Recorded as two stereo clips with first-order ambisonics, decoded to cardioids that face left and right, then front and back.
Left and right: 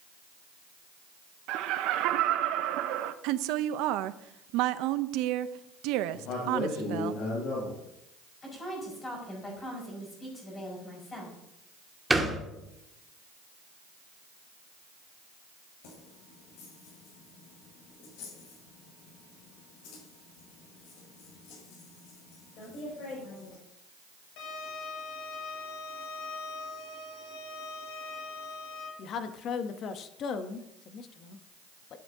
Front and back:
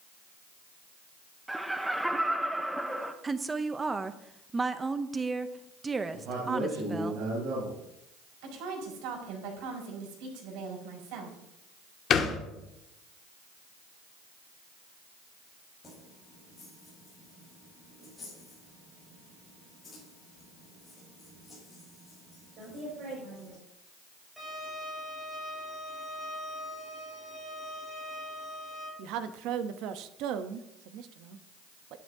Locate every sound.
1.5 s laughter: 95° right, 0.8 m
3.2 s a woman speaking: 105° right, 0.6 m
6.1 s a man speaking: 130° left, 4 m
8.4 s a woman speaking: 165° left, 5 m
12.1 s a thud: 5° right, 1.5 m
15.8 s keys jangling: 75° left, 7 m
22.6 s a woman speaking: 130° left, 5.5 m
24.4 s a violin: 90° left, 6 m
29.0 s a woman speaking: 145° left, 0.9 m